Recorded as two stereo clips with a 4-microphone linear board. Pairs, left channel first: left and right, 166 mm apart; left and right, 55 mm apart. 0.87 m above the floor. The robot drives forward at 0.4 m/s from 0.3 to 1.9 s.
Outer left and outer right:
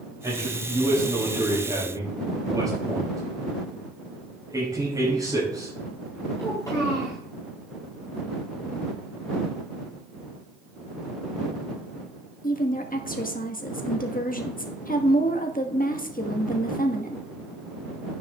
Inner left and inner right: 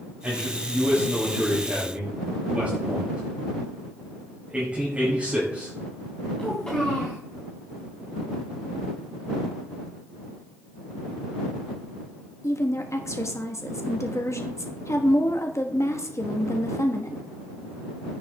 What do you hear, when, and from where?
0.2 s a man speaking: 20° right (ahead or behind), 6 m
6.4 s a child speaking: 20° left (ahead or behind), 5 m
12.4 s a woman speaking: 60° left (ahead or behind), 1.3 m